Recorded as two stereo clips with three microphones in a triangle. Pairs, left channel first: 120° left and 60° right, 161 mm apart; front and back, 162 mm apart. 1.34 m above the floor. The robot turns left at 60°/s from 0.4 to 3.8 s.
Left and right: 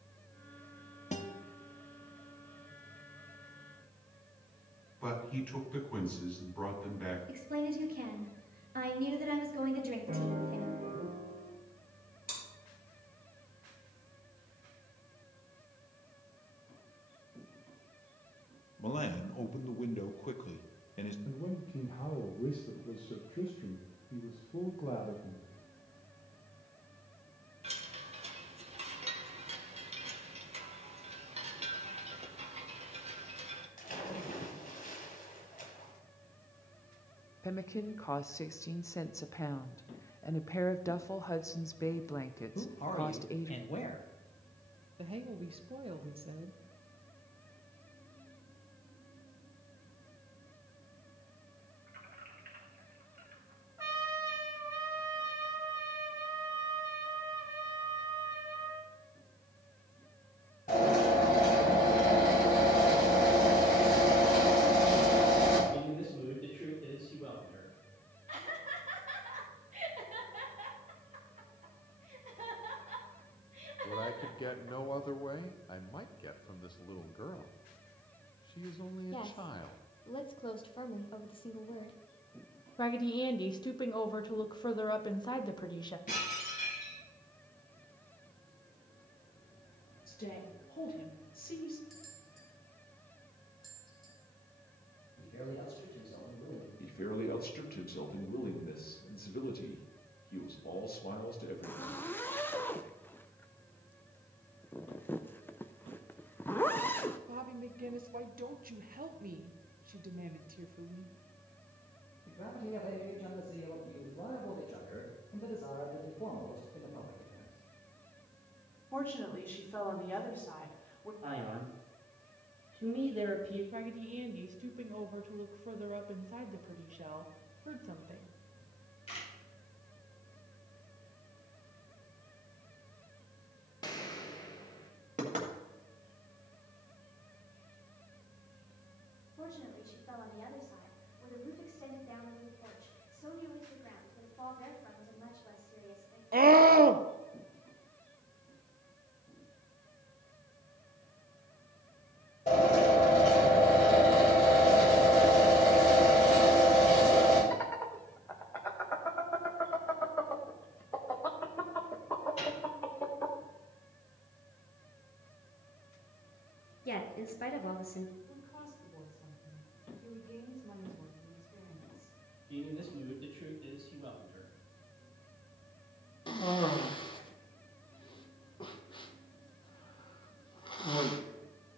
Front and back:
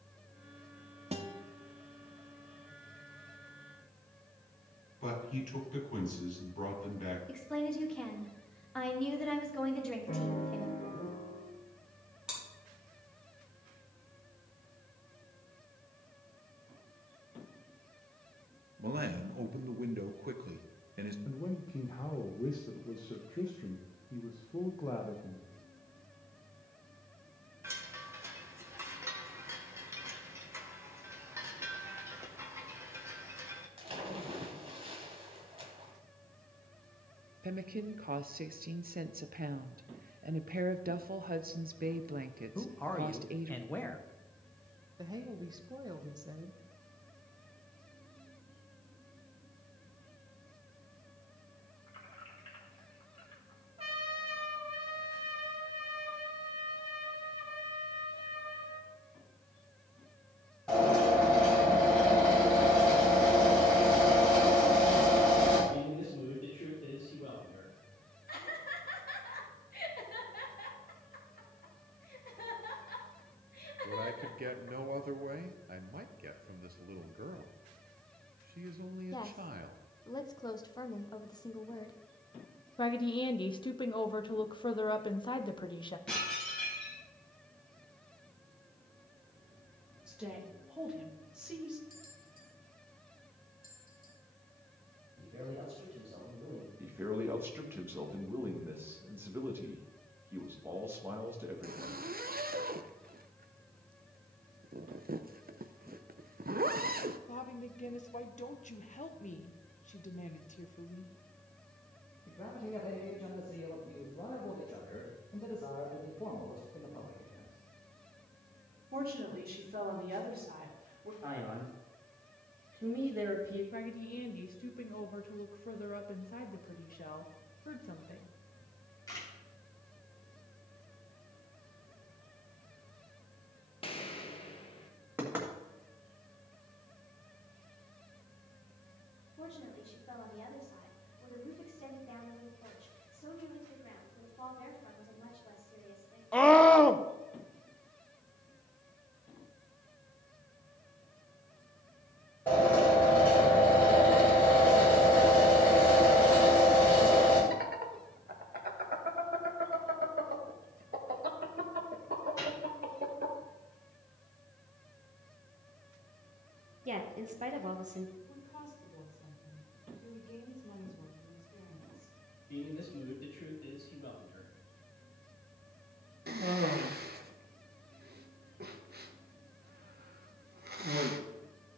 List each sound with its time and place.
1.1 s a guitar: 145° left, 1.0 m; by 1.4 s 125° left, 1.0 m
5.0 s a man speaking: 40° left, 4 m
7.3 s a woman speaking: 85° right, 2.0 m
10.1 s a piano: 35° right, 1.8 m
12.3 s chewing: 95° left, 3.5 m
18.8 s a man speaking: 165° left, 0.9 m
21.2 s a man speaking: 65° left, 1.0 m
27.6 s a chime: 105° right, 1.1 m
33.8 s a splash: 135° left, 2.0 m
37.4 s a woman speaking: 170° right, 0.6 m
42.5 s a man speaking: 80° left, 0.9 m
45.0 s a woman speaking: 115° right, 0.8 m
51.9 s keys jangling: 55° right, 2.5 m
53.8 s a trumpet: 135° right, 2.5 m
60.7 s a drill: 85° left, 5.5 m
65.7 s a man speaking: 45° left, 4 m
68.3 s laughter: 20° right, 2.5 m
73.8 s a man speaking: straight behind, 0.8 m
79.1 s a woman speaking: 65° left, 0.9 m
82.8 s a woman speaking: 60° left, 0.8 m
86.1 s dishes clattering: 85° left, 5 m
90.1 s a woman speaking: 95° left, 2.5 m
91.9 s a bell: 30° left, 3 m
95.2 s a man speaking: 125° left, 3 m
96.8 s a man speaking: 105° left, 1.8 m
101.6 s a zipper: 160° right, 0.6 m
107.3 s a woman speaking: 35° right, 0.9 m
112.3 s a man speaking: 65° left, 2 m
118.9 s a woman speaking: 160° right, 2.5 m
121.2 s a man speaking: 110° right, 2 m
123.7 s a woman speaking: 20° right, 1.2 m
128.6 s a camera shutter: 70° left, 3 m
133.8 s an explosion: 55° left, 1.1 m
135.2 s knocking: 105° right, 1.7 m
139.4 s a woman speaking: 50° left, 3 m
146.3 s a scream: 80° right, 0.7 m
152.5 s a drill: 80° left, 5.5 m
157.5 s laughter: 165° right, 1.6 m
162.4 s a microwave: 70° left, 5 m
166.8 s a woman speaking: 140° left, 1.4 m
168.2 s a woman speaking: 45° left, 4.5 m
172.5 s a man speaking: 5° right, 2.5 m
176.3 s a cough: straight behind, 1.3 m